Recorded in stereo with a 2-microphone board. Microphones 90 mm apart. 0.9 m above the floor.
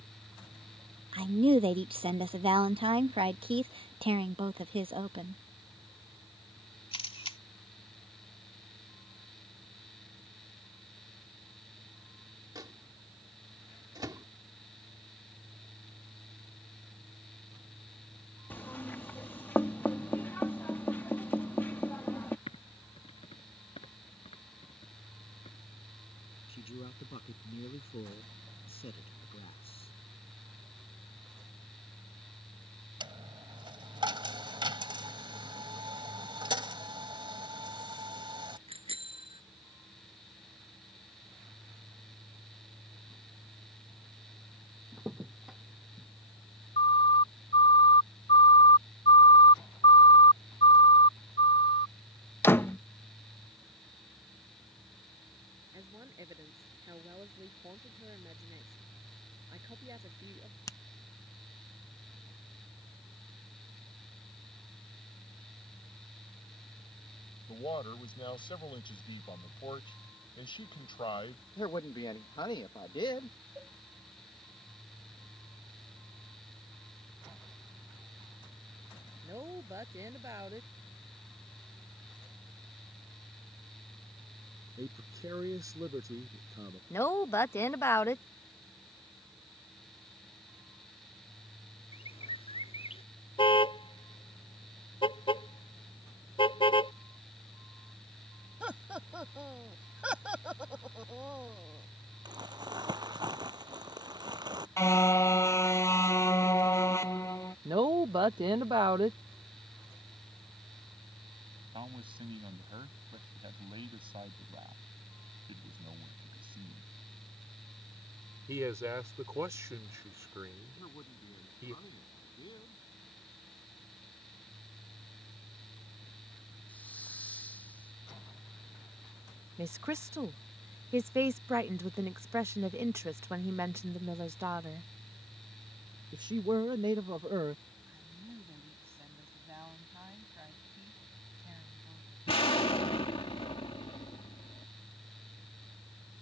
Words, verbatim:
I knew they'd each send us a valentine, cried Keith, tearing both of his open. She drew out the bucket nearly full and set it in the grass. As one evidence how Wellesley haunted her imagination, I copy out a few of The water was now several inches deep on the porch, and she contrived... There wouldn't be any honey if I did. No buts in about it. A precarious liberty with comic. No buts in about it. No buts in about it. Tom was singing on the hearth, but he had laid aside the raft. It was nowhere to be seen. He has asked the question, she screamed. There wouldn't be any honey if I did. Miss Crystal. His face brightened with an expression of interest when he mentioned the miller's daughter. If she were a native of Earth... I knew they would send us a valentine, cried Keith, tearing both of them.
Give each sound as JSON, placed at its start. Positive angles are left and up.
{"t": 1.1, "sound": "a woman speaking", "side_deg": -65}
{"t": 6.9, "sound": "a camera shutter", "side_deg": 70}
{"t": 12.6, "sound": "a microwave", "side_deg": -40}
{"t": 18.5, "sound": "knocking", "side_deg": 20}
{"t": 22.5, "sound": "typing on a keyboard", "side_deg": 85}
{"t": 26.5, "sound": "a man speaking", "side_deg": 85}
{"t": 33.0, "sound": "a dropped coin", "side_deg": -60}
{"t": 38.7, "sound": "a bicycle bell", "side_deg": -85}
{"t": 44.9, "sound": "a crack", "side_deg": -5}
{"t": 46.8, "sound": "a siren", "side_deg": 80}
{"t": 52.4, "sound": "a door slam", "side_deg": 25}
{"t": 55.7, "sound": "a woman speaking", "side_deg": -35}
{"t": 60.7, "sound": "a finger snap", "side_deg": 35}
{"t": 67.5, "sound": "a man speaking", "side_deg": 60}
{"t": 71.6, "sound": "a man speaking", "side_deg": 50}
{"t": 73.5, "sound": "a cowbell", "side_deg": -15}
{"t": 79.2, "sound": "a woman speaking", "side_deg": -30}
{"t": 84.8, "sound": "a man speaking", "side_deg": -35}
{"t": 86.9, "sound": "a woman speaking", "side_deg": 25}
{"t": 91.9, "sound": "a bird", "side_deg": 80}
{"t": 93.4, "sound": "a car horn", "side_deg": 60}
{"t": 98.6, "sound": "laughter", "side_deg": -10}
{"t": 102.2, "sound": "crumpling", "side_deg": -45}
{"t": 104.8, "sound": "a car horn", "side_deg": 30}
{"t": 107.7, "sound": "a woman speaking", "side_deg": -55}
{"t": 111.7, "sound": "a man speaking", "side_deg": -65}
{"t": 118.5, "sound": "a man speaking", "side_deg": -30}
{"t": 120.8, "sound": "a man speaking", "side_deg": 50}
{"t": 126.7, "sound": "a hiss", "side_deg": 15}
{"t": 129.6, "sound": "a woman speaking", "side_deg": -25}
{"t": 136.1, "sound": "a man speaking", "side_deg": -50}
{"t": 137.9, "sound": "a woman speaking", "side_deg": -25}
{"t": 142.3, "sound": "an explosion", "side_deg": 70}